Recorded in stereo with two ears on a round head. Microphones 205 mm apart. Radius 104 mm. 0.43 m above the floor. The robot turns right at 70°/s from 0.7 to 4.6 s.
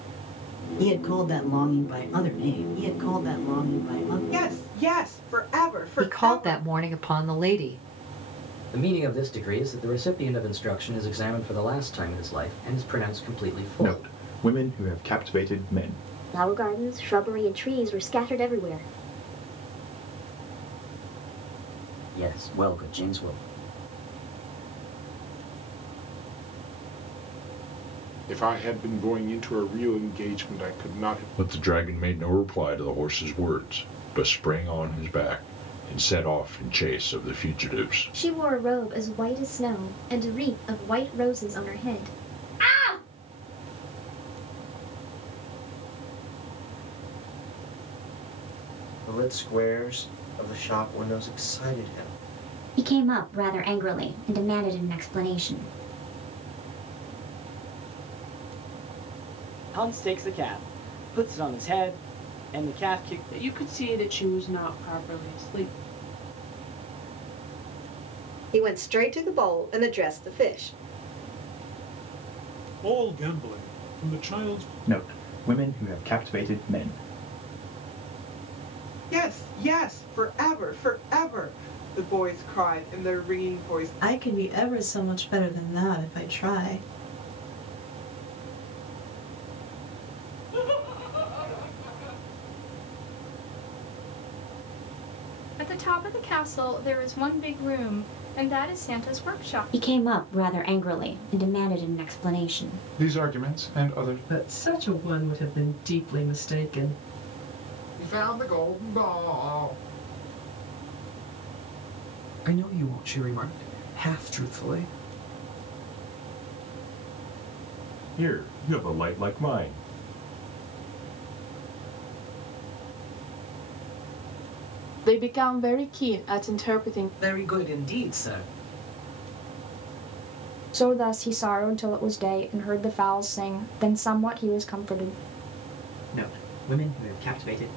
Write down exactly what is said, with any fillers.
He had called that longing by other name. He had called that longing by other Yes, yes, forever, forever. He called that morning upon the lady. The meaning of this decree is that the recipient of instruction is examined for the last time in his life and is pronounced completely full. Note, women who have captivated men. Flower gardens, shrubbery, and trees were scattered everywhere. Yes, well, good James will. If I had been going into a real engagement, I could not have... But the dragon made no reply to the horse's words, but sprang on his back and set off in chase of the fugitives. She wore a robe as white as snow, and a wreath of white roses on her head. Ah! The lit squares of the shop windows excited him. He came up rather angrily and demanded an explanation. Hans takes the cap, puts it on his head, and the calf kicked. You could see that she was not properly asleep. He went straight to the bowl and addressed the fish. All gambling from the child's... Note, women who have captivated men. Yes, yes, forever, forever, the boys cried in their ringing voice. I can be ever so much better than that if I try. At the top of the castle, there is one big room, and that is Santa's workshop. He came up rather angrily and demanded an explanation. These arguments and others... But such a one would have been deeply mistaken. He found the golden ball. I know you won't, she remarked, half-truthfully. Here, you have a light like mine. They become very keen at interpreting. Very good indeed, sir. So thus he sorrowed till it was day, and heard the fowls sing. Then somewhat he was comforted. Note, women who have captivated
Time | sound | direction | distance
0.8 | a man speaking | 15° left | 1.1 m
2.8 | a man speaking | 10° right (ahead or behind) | 0.9 m
4.3 | a woman speaking | 30° left (ahead or behind) | 1.4 m
6.0 | a woman speaking | 10° right (ahead or behind) | 0.8 m
8.7 | a man speaking | 20° left (ahead or behind) | 1.3 m
13.8 | a man speaking | 20° left (ahead or behind) | 0.8 m
16.3 | a woman speaking | centre (ahead or behind) | 0.8 m
22.1 | a man speaking | 60° left (ahead or behind) | 1.8 m
28.3 | a man speaking | 5° right (ahead or behind) | 0.7 m
31.4 | a man speaking | 20° left (ahead or behind) | 1.0 m
38.1 | a woman speaking | 5° left (ahead or behind) | 1.0 m
42.6 | a shout | 35° left (ahead or behind) | 1.6 m
49.1 | a man speaking | 55° left (ahead or behind) | 2 m
52.8 | a woman speaking | 35° right (ahead or behind) | 1.7 m
59.7 | a man speaking | 5° right (ahead or behind) | 0.7 m
63.3 | a woman speaking | 30° left (ahead or behind) | 1.0 m
68.5 | a woman speaking | 30° right (ahead or behind) | 0.9 m
72.8 | a man speaking | 25° right (ahead or behind) | 0.9 m
74.9 | a man speaking | 10° left (ahead or behind) | 1.3 m
79.1 | a woman speaking | 40° left (ahead or behind) | 1.5 m
84.0 | a woman speaking | 60° left (ahead or behind) | 2.5 m
90.5 | laughter | 60° left (ahead or behind) | 2.5 m
95.6 | a woman speaking | 50° left (ahead or behind) | 1.1 m
99.7 | a woman speaking | 25° left (ahead or behind) | 0.9 m
103.0 | a man speaking | 20° right (ahead or behind) | 1.2 m
104.3 | a woman speaking | 60° left (ahead or behind) | 2.5 m
108.0 | a man speaking | 50° left (ahead or behind) | 1.8 m
112.5 | a man speaking | 50° left (ahead or behind) | 1.5 m
118.2 | a man speaking | 15° left (ahead or behind) | 1.5 m
125.0 | a woman speaking | 15° left (ahead or behind) | 0.9 m
127.2 | a man speaking | 55° left (ahead or behind) | 2.5 m
130.7 | a woman speaking | 5° right (ahead or behind) | 0.8 m
136.1 | a man speaking | 40° left (ahead or behind) | 2.0 m